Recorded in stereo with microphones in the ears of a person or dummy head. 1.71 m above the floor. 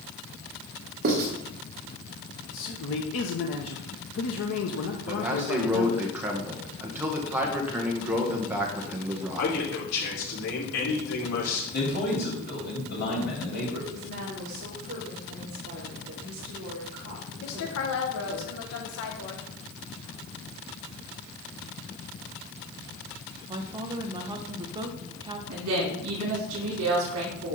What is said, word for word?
Certainly is an engine, but his remains were not. But as they rode, they trembled, until the tide returning drove them back within the rock. I get no chance to name anything much. The employees of the building, the linemen and laborers. This man was so fervent and inspired that he still ordered coffee. Mister Carlyle rose and looked on the sideboard. My father and my husband were both in town. And then, even as Jimmy Dale sprang forward,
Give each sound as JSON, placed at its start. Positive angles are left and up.
{"t": 1.0, "sound": "writing", "side_deg": -45, "distance_m": 1.9}
{"t": 2.5, "sound": "a man speaking", "side_deg": 70, "distance_m": 1.1}
{"t": 5.1, "sound": "a man speaking", "side_deg": -20, "distance_m": 1.8}
{"t": 9.4, "sound": "a man speaking", "side_deg": 80, "distance_m": 4.5}
{"t": 11.7, "sound": "a man speaking", "side_deg": 50, "distance_m": 4.5}
{"t": 13.9, "sound": "a woman speaking", "side_deg": -55, "distance_m": 4.5}
{"t": 17.4, "sound": "a woman speaking", "side_deg": 65, "distance_m": 1.3}
{"t": 23.5, "sound": "a woman speaking", "side_deg": -30, "distance_m": 1.1}
{"t": 25.5, "sound": "a woman speaking", "side_deg": -80, "distance_m": 3.5}